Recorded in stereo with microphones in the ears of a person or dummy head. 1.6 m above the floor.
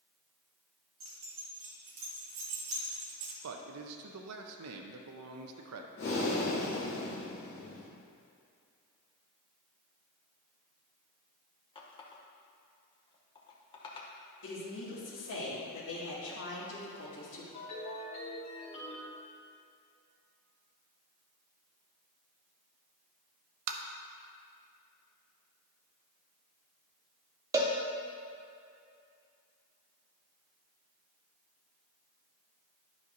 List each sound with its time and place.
1.0 s keys jangling: 30° right (ahead or behind), 1.3 m; by 3.3 s 55° right (ahead or behind), 0.9 m
3.4 s a man speaking: 75° right (ahead or behind), 0.6 m
6.0 s breathing: 50° left (ahead or behind), 1.4 m
11.8 s a running tap: 25° left (ahead or behind), 0.8 m
14.4 s a woman speaking: 70° left (ahead or behind), 2 m
17.5 s a ringtone: 40° left (ahead or behind), 2.5 m
23.7 s tapping: 65° right (ahead or behind), 0.7 m
27.5 s a cowbell: 15° right (ahead or behind), 0.6 m